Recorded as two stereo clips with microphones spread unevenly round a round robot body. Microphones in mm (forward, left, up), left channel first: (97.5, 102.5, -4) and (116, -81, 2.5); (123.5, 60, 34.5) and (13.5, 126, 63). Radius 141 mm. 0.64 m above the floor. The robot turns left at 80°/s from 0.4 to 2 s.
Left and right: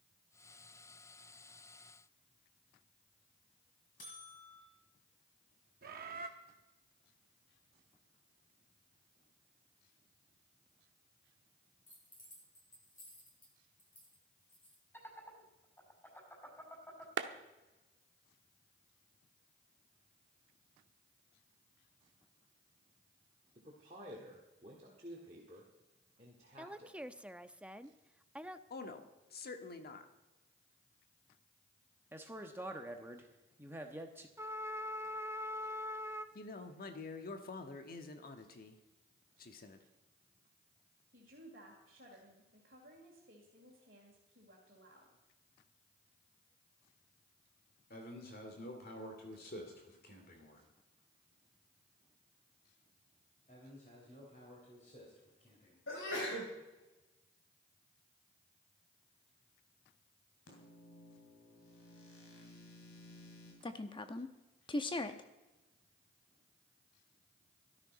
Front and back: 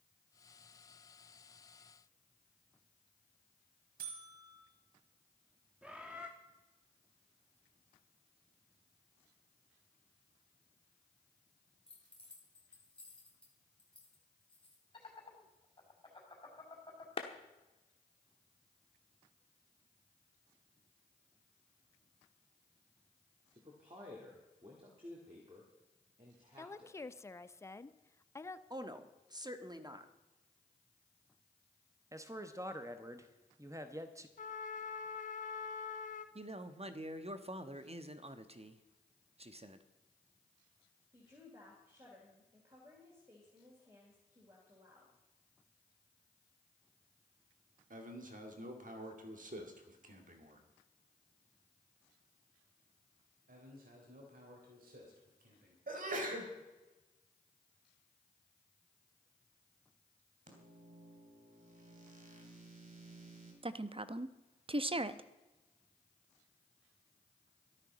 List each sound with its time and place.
4.0 s a buzzer: 160° left, 1.4 m
5.8 s a bird: 120° right, 0.8 m
11.9 s keys jangling: 50° left, 6 m
14.9 s laughter: 20° left, 5.5 m
17.2 s a clap: 75° right, 0.9 m
23.6 s a man speaking: 150° right, 1.5 m
26.6 s a woman speaking: straight ahead, 0.7 m
28.7 s a woman speaking: 85° left, 1.4 m
32.1 s a man speaking: 145° right, 0.9 m
34.4 s a trumpet: 10° right, 1.1 m
36.4 s a man speaking: 110° left, 1.1 m
41.1 s a woman speaking: 140° right, 2 m
47.9 s a man speaking: 140° left, 2.5 m
53.5 s a man speaking: 160° left, 3.5 m
55.9 s a sneeze: 140° left, 3 m
60.5 s a microwave: 130° left, 3 m
63.6 s a woman speaking: 125° left, 0.7 m